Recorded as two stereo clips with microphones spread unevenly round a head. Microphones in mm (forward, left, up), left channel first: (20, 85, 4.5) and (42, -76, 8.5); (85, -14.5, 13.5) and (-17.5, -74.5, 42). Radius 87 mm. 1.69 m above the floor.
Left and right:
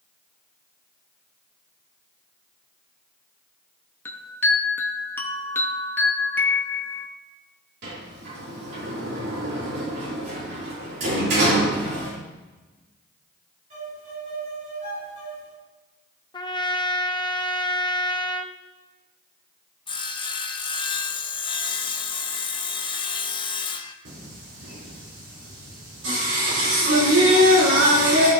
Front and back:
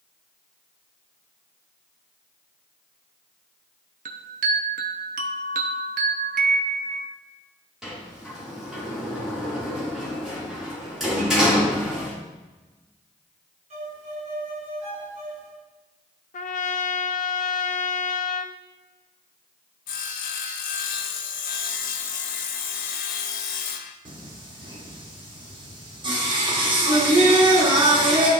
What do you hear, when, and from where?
4.0 s a chime: 175° left, 0.6 m
7.8 s a sliding door: 65° right, 3 m
13.7 s a violin: 135° right, 3.5 m
16.3 s a trumpet: 35° left, 0.7 m
19.9 s sawing: 35° left, 0.8 m
24.1 s singing: 105° right, 3 m